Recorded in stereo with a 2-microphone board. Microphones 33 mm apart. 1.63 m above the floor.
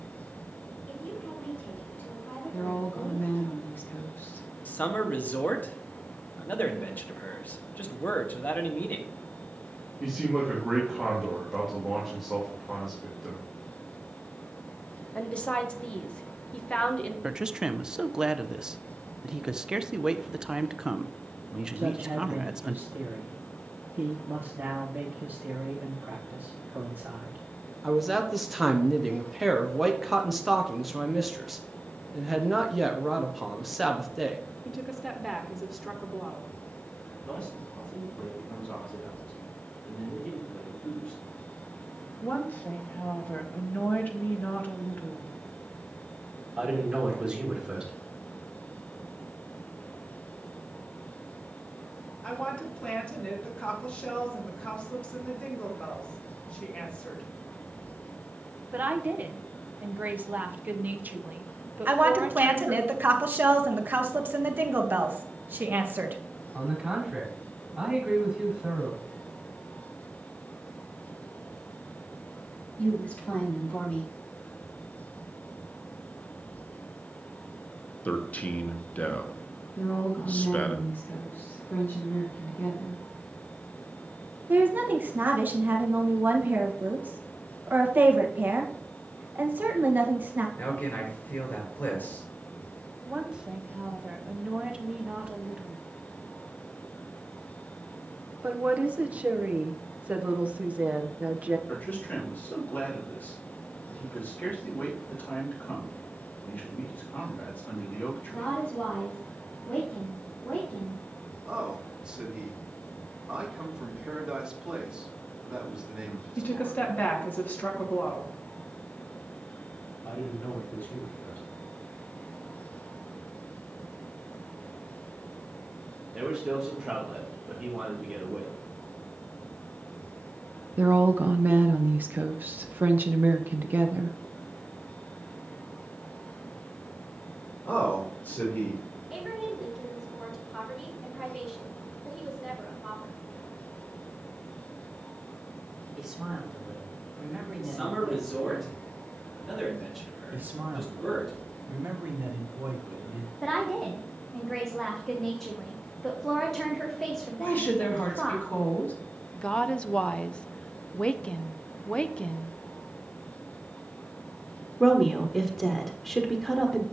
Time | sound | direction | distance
0.9 | a woman speaking | 75° left (ahead or behind) | 5 m
2.5 | a woman speaking | 80° left | 1.4 m
4.7 | a man speaking | 55° left (ahead or behind) | 1.1 m
10.0 | a man speaking | 5° left (ahead or behind) | 2.5 m
15.2 | a woman speaking | 35° left (ahead or behind) | 1.3 m
17.2 | a man speaking | 20° right (ahead or behind) | 0.5 m
21.8 | a man speaking | 60° right (ahead or behind) | 1.8 m
27.8 | a man speaking | centre (ahead or behind) | 0.8 m
34.6 | a woman speaking | centre (ahead or behind) | 1.0 m
37.2 | a man speaking | 40° left (ahead or behind) | 3 m
42.2 | a woman speaking | 65° left (ahead or behind) | 1.6 m
46.6 | a man speaking | 20° right (ahead or behind) | 4 m
52.2 | a woman speaking | 40° left (ahead or behind) | 2.5 m
58.7 | a woman speaking | 60° right (ahead or behind) | 1.1 m
61.9 | a woman speaking | 80° right | 1.4 m
66.5 | a man speaking | 20° right (ahead or behind) | 4.5 m
72.8 | a woman speaking | 50° left (ahead or behind) | 4 m
78.0 | a man speaking | 50° left (ahead or behind) | 1.0 m
79.8 | a woman speaking | 80° left | 1.8 m
84.5 | a woman speaking | 65° right (ahead or behind) | 1.7 m
90.6 | a man speaking | 80° left | 5 m
93.1 | a woman speaking | 30° right (ahead or behind) | 1.2 m
98.4 | a woman speaking | 50° right (ahead or behind) | 1.1 m
101.7 | a man speaking | 65° left (ahead or behind) | 3.5 m
108.3 | a woman speaking | 60° left (ahead or behind) | 3.5 m
111.5 | a man speaking | 25° right (ahead or behind) | 3 m
116.4 | a woman speaking | 70° left (ahead or behind) | 2.5 m
120.0 | a man speaking | 80° left | 3.5 m
126.1 | a man speaking | 10° right (ahead or behind) | 1.7 m
130.8 | a woman speaking | 70° right (ahead or behind) | 0.6 m
137.6 | a man speaking | 75° left (ahead or behind) | 3.5 m
139.1 | a woman speaking | 5° left (ahead or behind) | 5 m
146.0 | a man speaking | 10° right (ahead or behind) | 4 m
147.6 | a man speaking | 5° left (ahead or behind) | 3.5 m
150.3 | a man speaking | 80° right | 1.7 m
153.4 | a woman speaking | 10° left (ahead or behind) | 1.1 m
157.4 | a woman speaking | 80° left | 2.5 m
159.3 | a woman speaking | 35° left (ahead or behind) | 0.6 m
164.8 | a woman speaking | 10° left (ahead or behind) | 0.9 m